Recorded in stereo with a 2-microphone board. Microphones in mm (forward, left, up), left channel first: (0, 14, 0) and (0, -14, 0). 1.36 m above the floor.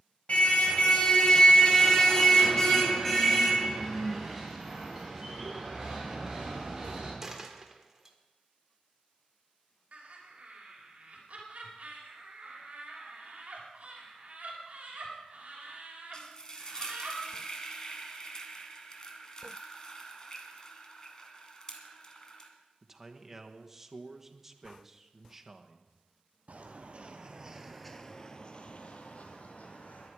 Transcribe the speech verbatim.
The tiny animal soars in space and shines.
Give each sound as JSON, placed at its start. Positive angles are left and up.
{"t": 0.3, "sound": "a car horn", "side_deg": 55, "distance_m": 3.5}
{"t": 7.2, "sound": "a dropped coin", "side_deg": -10, "distance_m": 1.8}
{"t": 9.9, "sound": "laughter", "side_deg": -50, "distance_m": 3.5}
{"t": 16.1, "sound": "frying", "side_deg": 30, "distance_m": 2.0}
{"t": 22.8, "sound": "a man speaking", "side_deg": -15, "distance_m": 1.2}
{"t": 26.5, "sound": "footsteps", "side_deg": -55, "distance_m": 2.0}